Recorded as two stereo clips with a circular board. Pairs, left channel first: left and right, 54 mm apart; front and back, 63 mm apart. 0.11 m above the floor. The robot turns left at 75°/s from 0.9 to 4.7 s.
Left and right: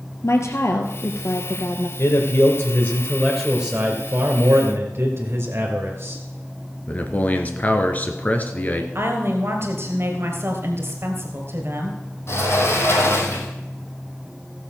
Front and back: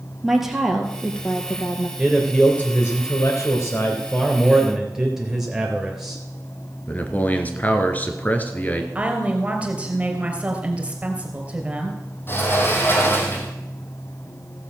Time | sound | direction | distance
0.2 | a woman speaking | 95° left | 2 m
2.0 | a man speaking | 105° left | 2 m
6.9 | a man speaking | 50° left | 1.5 m
8.9 | a woman speaking | 115° right | 2.5 m
12.3 | a sliding door | 55° left | 2 m